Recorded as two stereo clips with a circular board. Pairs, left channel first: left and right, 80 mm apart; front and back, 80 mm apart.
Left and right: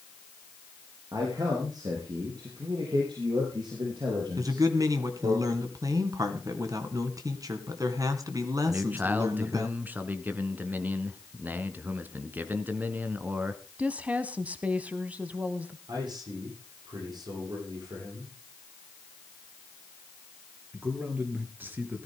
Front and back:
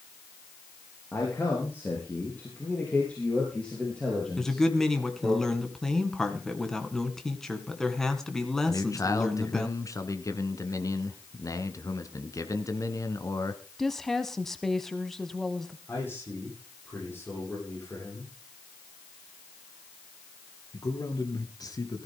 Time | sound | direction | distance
1.1 | a man speaking | 55° right | 5 m
4.4 | a man speaking | 80° right | 2.5 m
8.7 | a man speaking | 30° right | 1.7 m
13.8 | a woman speaking | 75° right | 1.0 m
15.9 | a man speaking | 60° right | 9 m
20.7 | a man speaking | 25° right | 3.5 m